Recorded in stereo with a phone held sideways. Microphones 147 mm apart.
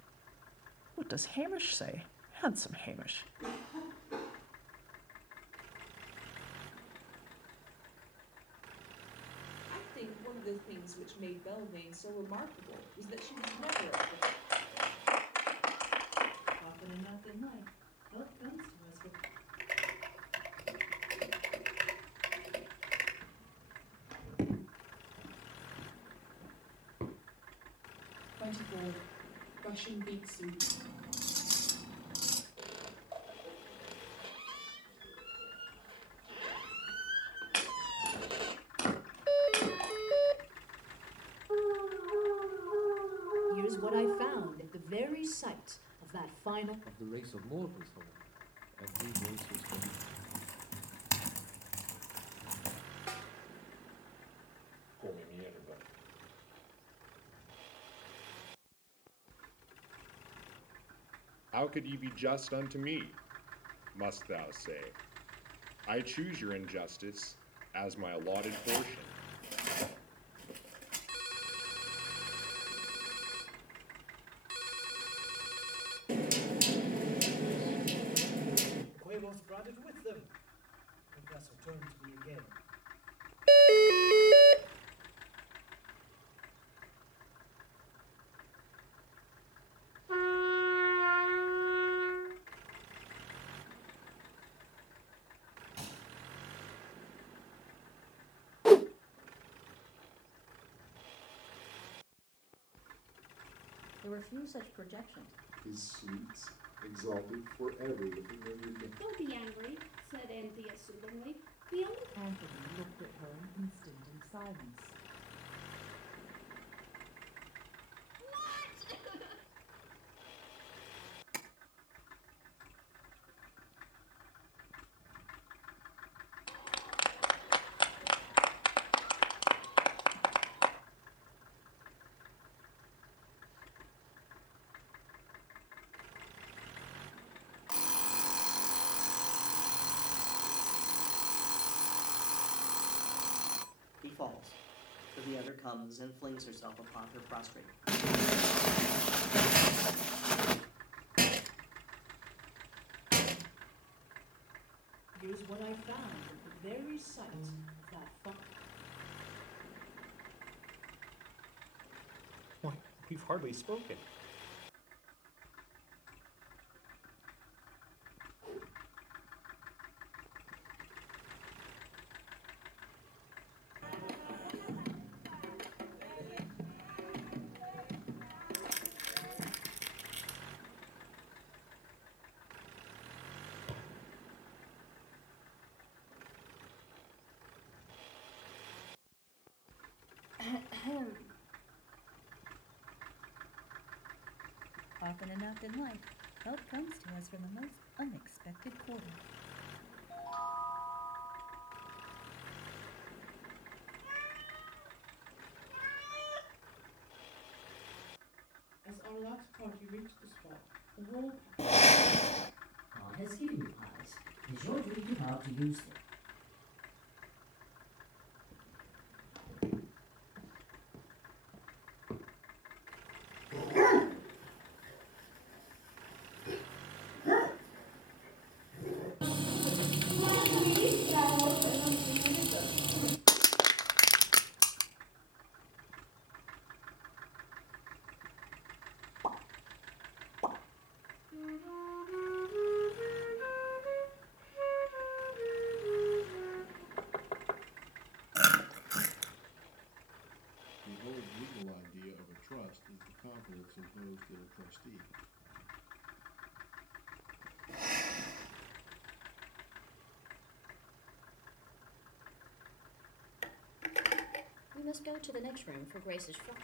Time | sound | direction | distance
1.0 | a woman speaking | 15° right (ahead or behind) | 0.8 m
3.4 | a cough | 5° left (ahead or behind) | 4.5 m
9.7 | a woman speaking | 45° left (ahead or behind) | 4 m
13.2 | a clap | 15° left (ahead or behind) | 7.5 m
16.6 | a woman speaking | 60° left (ahead or behind) | 6.5 m
19.2 | typing on a keyboard | 65° right (ahead or behind) | 2.5 m
23.2 | footsteps | 45° right (ahead or behind) | 3.5 m
28.4 | a woman speaking | 35° left (ahead or behind) | 7 m
30.6 | a clink | 35° right (ahead or behind) | 1.6 m
32.6 | a squeak | 35° right (ahead or behind) | 2 m
37.5 | chopping | 60° left (ahead or behind) | 5 m
39.3 | a doorbell | 10° right (ahead or behind) | 0.9 m
41.5 | an alarm | 40° right (ahead or behind) | 3 m
43.5 | a woman speaking | 65° right (ahead or behind) | 2.5 m
46.9 | a man speaking | 30° right (ahead or behind) | 1.7 m
48.9 | typing on a keyboard | 20° left (ahead or behind) | 2.5 m
53.1 | a snare drum | 15° right (ahead or behind) | 6 m
55.0 | a man speaking | 50° right (ahead or behind) | 4 m
61.5 | a man speaking | 80° right | 1.2 m
68.3 | tearing paper | 65° right (ahead or behind) | 3 m
71.1 | a ringtone | 70° right (ahead or behind) | 2.5 m
76.1 | knocking | 70° right (ahead or behind) | 2 m
78.9 | a man speaking | 60° right (ahead or behind) | 6.5 m
83.5 | a doorbell | 80° right | 0.5 m
90.1 | a trumpet | 35° right (ahead or behind) | 2.5 m
95.8 | a gunshot | 50° right (ahead or behind) | 2.5 m
98.7 | a whoosh | 5° left (ahead or behind) | 0.6 m
104.0 | a woman speaking | 20° left (ahead or behind) | 2.5 m
105.6 | a man speaking | 55° right (ahead or behind) | 5 m
109.0 | a woman speaking | 55° right (ahead or behind) | 4.5 m
112.2 | a woman speaking | 25° right (ahead or behind) | 1.9 m
118.2 | laughter | 70° right (ahead or behind) | 3 m
121.3 | tapping | 85° right | 1.4 m
126.5 | a clap | 35° left (ahead or behind) | 1.2 m
137.7 | an alarm clock | 5° right (ahead or behind) | 0.6 m
144.0 | a man speaking | 25° left (ahead or behind) | 3.5 m
147.9 | crumpling | 10° left (ahead or behind) | 1.4 m
149.6 | a rattle | 70° right (ahead or behind) | 1.2 m
155.2 | a woman speaking | 50° right (ahead or behind) | 6 m
157.3 | a piano | 65° right (ahead or behind) | 2 m
162.6 | a man speaking | 55° right (ahead or behind) | 1.4 m
168.4 | a whoosh | 55° left (ahead or behind) | 8.5 m
173.8 | singing | 80° right | 1.1 m
178.5 | a crack | 50° right (ahead or behind) | 1.3 m
183.7 | a thud | 50° right (ahead or behind) | 3.5 m
190.4 | throat clearing | 25° left (ahead or behind) | 2.5 m
195.0 | a woman speaking | 80° left | 1.0 m
200.1 | a chime | 35° left (ahead or behind) | 1.0 m
204.0 | a cat meowing | 55° right (ahead or behind) | 3 m
208.8 | a woman speaking | 60° left (ahead or behind) | 8 m
211.6 | breathing | 45° left (ahead or behind) | 0.7 m
212.9 | a man speaking | 55° left (ahead or behind) | 9 m
218.5 | footsteps | 45° right (ahead or behind) | 2 m
223.5 | a dog barking | 60° left (ahead or behind) | 6 m
229.2 | a running tap | 35° right (ahead or behind) | 0.6 m
233.3 | crushing | 25° left (ahead or behind) | 0.5 m
239.2 | a pop | 50° right (ahead or behind) | 6 m
241.3 | a flute | 10° right (ahead or behind) | 3.5 m
247.0 | knocking | 45° left (ahead or behind) | 1.3 m
248.3 | chewing | 25° right (ahead or behind) | 0.9 m
250.8 | a man speaking | 70° left (ahead or behind) | 2.5 m
257.7 | breathing | 70° right (ahead or behind) | 1.7 m
263.4 | typing on a keyboard | 50° left (ahead or behind) | 1.3 m
264.7 | a woman speaking | 65° left (ahead or behind) | 1.6 m